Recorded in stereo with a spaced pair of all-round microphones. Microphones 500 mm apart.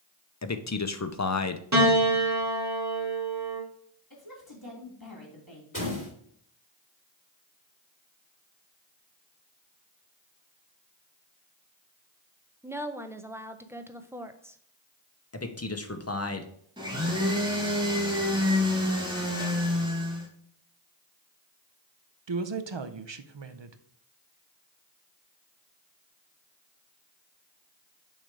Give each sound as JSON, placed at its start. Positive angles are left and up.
{"t": 0.4, "sound": "a man speaking", "side_deg": 35, "distance_m": 0.6}
{"t": 1.7, "sound": "a piano", "side_deg": -30, "distance_m": 1.7}
{"t": 4.1, "sound": "a woman speaking", "side_deg": 40, "distance_m": 3.0}
{"t": 5.7, "sound": "a door slam", "side_deg": 35, "distance_m": 3.0}
{"t": 12.6, "sound": "a woman speaking", "side_deg": -5, "distance_m": 0.6}
{"t": 15.3, "sound": "a man speaking", "side_deg": 30, "distance_m": 0.8}
{"t": 16.8, "sound": "a blender", "side_deg": -10, "distance_m": 1.7}
{"t": 22.3, "sound": "a woman speaking", "side_deg": -55, "distance_m": 0.6}